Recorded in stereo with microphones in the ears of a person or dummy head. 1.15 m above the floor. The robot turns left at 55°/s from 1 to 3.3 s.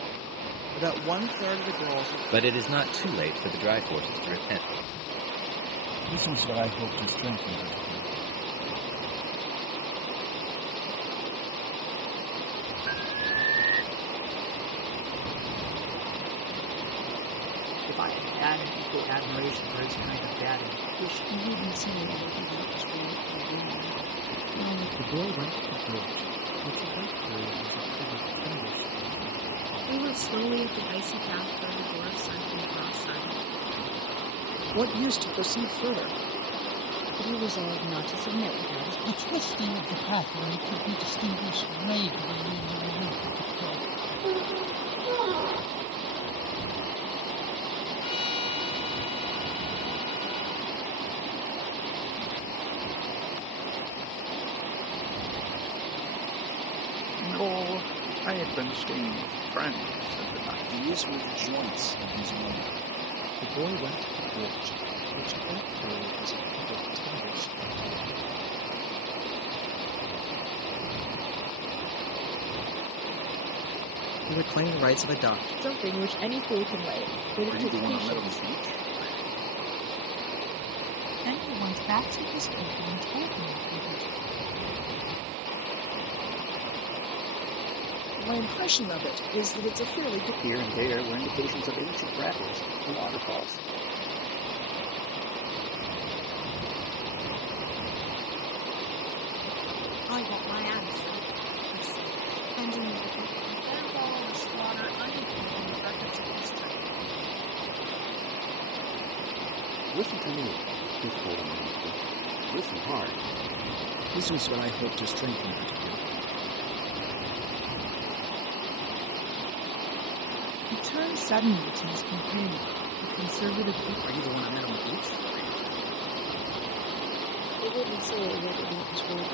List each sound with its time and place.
0.8 s a woman speaking: 25° right; by 2.2 s 90° right
2.3 s a man speaking: 60° right; by 4.7 s 110° right
6.1 s a man speaking: 20° right (ahead or behind)
12.9 s an alarm: 30° right (ahead or behind)
17.9 s a man speaking: 70° right (ahead or behind)
21.3 s a woman speaking: 65° left (ahead or behind)
25.0 s a man speaking: 15° right (ahead or behind)
29.9 s a woman speaking: 60° right (ahead or behind)
34.7 s a woman speaking: 35° right (ahead or behind)
37.2 s a woman speaking: centre (ahead or behind)
39.0 s a man speaking: 30° left (ahead or behind)
44.2 s a squeak: 30° right (ahead or behind)
47.9 s a trumpet: 30° left (ahead or behind)
57.2 s a man speaking: centre (ahead or behind)
60.7 s a man speaking: 70° right (ahead or behind)
63.4 s a man speaking: 25° right (ahead or behind)
74.3 s a man speaking: 70° left (ahead or behind)
75.6 s a woman speaking: 5° right (ahead or behind)
77.5 s a man speaking: 60° right (ahead or behind)
81.2 s a woman speaking: 60° right (ahead or behind)
88.2 s a woman speaking: 25° left (ahead or behind)
90.4 s a man speaking: 20° left (ahead or behind)
100.1 s a woman speaking: 50° left (ahead or behind)
103.7 s a woman speaking: 85° right
109.9 s a man speaking: 25° right (ahead or behind)
114.1 s a man speaking: 65° right (ahead or behind)
120.7 s a woman speaking: 65° right (ahead or behind)
124.0 s a man speaking: 55° left (ahead or behind)
127.6 s a woman speaking: 30° left (ahead or behind)